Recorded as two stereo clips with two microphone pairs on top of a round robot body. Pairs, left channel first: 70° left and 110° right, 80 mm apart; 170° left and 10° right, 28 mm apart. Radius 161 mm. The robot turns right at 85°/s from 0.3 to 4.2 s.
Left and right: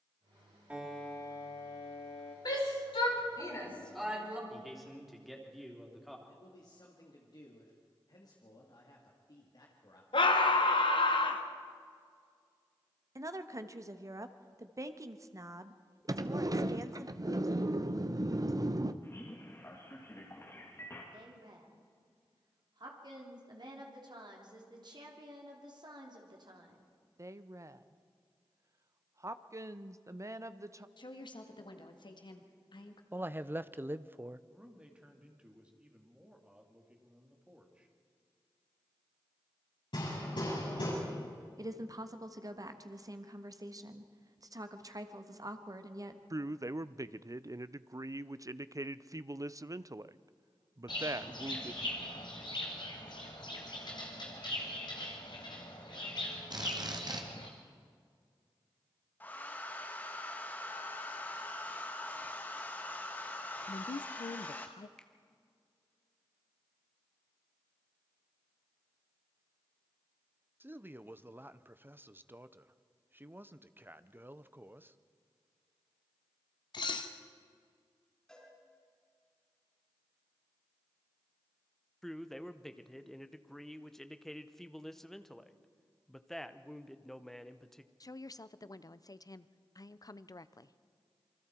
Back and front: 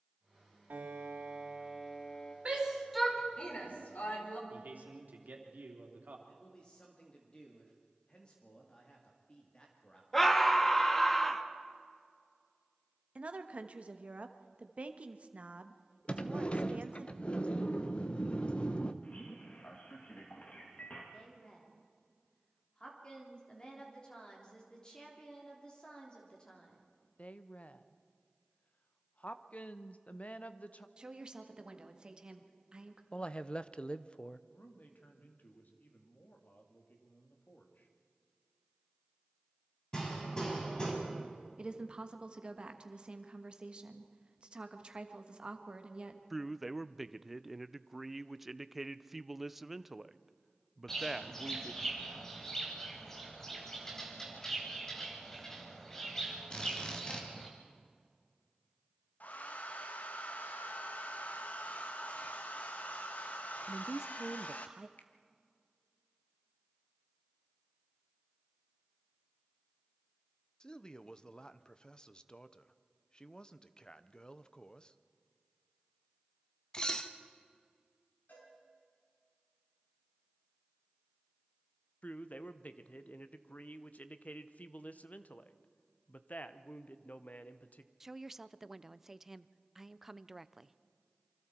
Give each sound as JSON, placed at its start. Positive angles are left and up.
{"t": 0.7, "sound": "a piano", "azimuth_deg": -35, "distance_m": 2.5}
{"t": 2.5, "sound": "a shout", "azimuth_deg": 30, "distance_m": 5.5}
{"t": 4.5, "sound": "a man speaking", "azimuth_deg": -25, "distance_m": 3.0}
{"t": 6.3, "sound": "a man speaking", "azimuth_deg": 110, "distance_m": 2.0}
{"t": 10.1, "sound": "a scream", "azimuth_deg": 85, "distance_m": 1.8}
{"t": 13.2, "sound": "a woman speaking", "azimuth_deg": -60, "distance_m": 1.2}
{"t": 16.1, "sound": "a sliding door", "azimuth_deg": -145, "distance_m": 0.9}
{"t": 19.0, "sound": "a man speaking", "azimuth_deg": 130, "distance_m": 2.0}
{"t": 21.1, "sound": "a woman speaking", "azimuth_deg": -135, "distance_m": 3.5}
{"t": 27.2, "sound": "a woman speaking", "azimuth_deg": -155, "distance_m": 1.0}
{"t": 31.0, "sound": "a woman speaking", "azimuth_deg": 45, "distance_m": 1.9}
{"t": 33.1, "sound": "a man speaking", "azimuth_deg": -155, "distance_m": 0.8}
{"t": 34.5, "sound": "a man speaking", "azimuth_deg": 175, "distance_m": 2.5}
{"t": 39.9, "sound": "hammering", "azimuth_deg": 100, "distance_m": 6.5}
{"t": 41.6, "sound": "a woman speaking", "azimuth_deg": -70, "distance_m": 1.6}
{"t": 46.3, "sound": "a man speaking", "azimuth_deg": -95, "distance_m": 0.8}
{"t": 50.9, "sound": "a bird", "azimuth_deg": 95, "distance_m": 1.1}
{"t": 56.5, "sound": "a drill", "azimuth_deg": -135, "distance_m": 2.5}
{"t": 59.2, "sound": "a hair dryer", "azimuth_deg": 135, "distance_m": 0.5}
{"t": 63.7, "sound": "a woman speaking", "azimuth_deg": 55, "distance_m": 0.5}
{"t": 65.0, "sound": "a finger snap", "azimuth_deg": 155, "distance_m": 1.2}
{"t": 70.6, "sound": "a man speaking", "azimuth_deg": -145, "distance_m": 0.9}
{"t": 76.7, "sound": "dishes clattering", "azimuth_deg": 100, "distance_m": 1.0}
{"t": 78.3, "sound": "a cowbell", "azimuth_deg": 155, "distance_m": 5.0}
{"t": 82.0, "sound": "a man speaking", "azimuth_deg": 165, "distance_m": 1.1}
{"t": 88.0, "sound": "a woman speaking", "azimuth_deg": 55, "distance_m": 0.8}